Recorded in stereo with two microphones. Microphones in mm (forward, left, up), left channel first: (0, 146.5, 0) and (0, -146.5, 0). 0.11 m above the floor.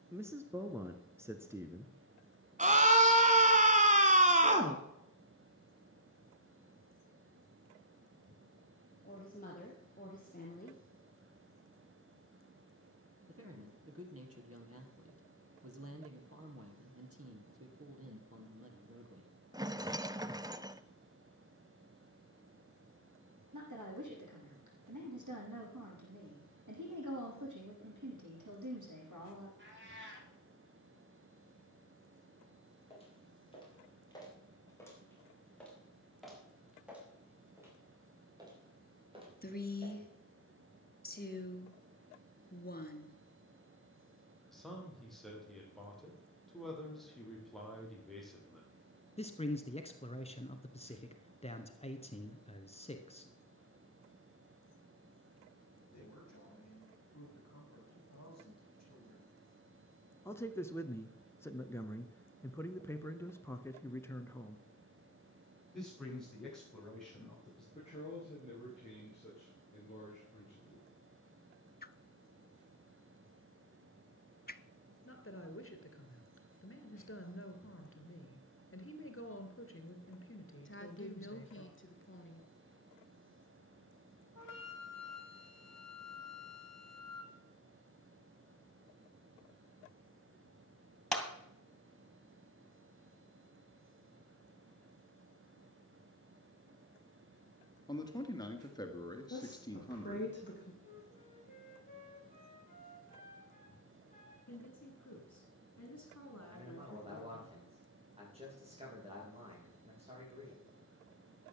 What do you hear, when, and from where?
0.1 s a man speaking: 10° right (ahead or behind), 1.1 m
2.6 s a scream: 25° right (ahead or behind), 1.3 m
9.0 s a woman speaking: 25° left (ahead or behind), 2.5 m
13.3 s a man speaking: 45° right (ahead or behind), 2.5 m
19.5 s a rattle: 10° right (ahead or behind), 0.6 m
23.5 s a woman speaking: 75° right (ahead or behind), 6.5 m
29.6 s a cat meowing: 35° right (ahead or behind), 7.5 m
32.9 s footsteps: 20° left (ahead or behind), 6 m; by 40.0 s 20° right (ahead or behind), 6.5 m
39.4 s a woman speaking: 30° left (ahead or behind), 2.0 m
44.5 s a man speaking: centre (ahead or behind), 5 m
49.2 s a man speaking: 20° left (ahead or behind), 1.1 m
55.9 s a man speaking: 55° left (ahead or behind), 6.5 m
60.2 s a man speaking: 10° left (ahead or behind), 1.2 m
65.7 s a man speaking: centre (ahead or behind), 10 m
67.8 s a man speaking: 20° left (ahead or behind), 6.5 m
71.8 s a whoosh: 30° left (ahead or behind), 0.6 m
75.0 s a woman speaking: 45° left (ahead or behind), 2 m
80.7 s a woman speaking: 40° left (ahead or behind), 1.8 m
84.3 s a flute: 55° left (ahead or behind), 3.5 m
91.1 s a clap: centre (ahead or behind), 2.5 m
97.9 s a man speaking: 15° left (ahead or behind), 1.8 m
99.3 s a woman speaking: 35° left (ahead or behind), 6.5 m
100.8 s a flute: 25° left (ahead or behind), 9 m
104.5 s a woman speaking: 55° left (ahead or behind), 7.5 m
106.5 s a man speaking: 20° right (ahead or behind), 8.5 m